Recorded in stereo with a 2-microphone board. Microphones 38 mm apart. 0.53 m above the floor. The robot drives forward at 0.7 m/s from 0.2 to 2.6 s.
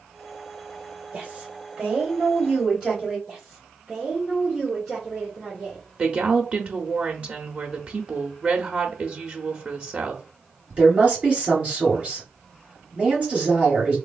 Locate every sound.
1.1 s a woman speaking: 30° right (ahead or behind), 1.7 m; by 3.2 s 20° right (ahead or behind), 2.5 m
3.3 s a woman speaking: 5° right (ahead or behind), 1.9 m
6.0 s a woman speaking: 25° right (ahead or behind), 0.7 m
10.7 s a woman speaking: 30° right (ahead or behind), 2.5 m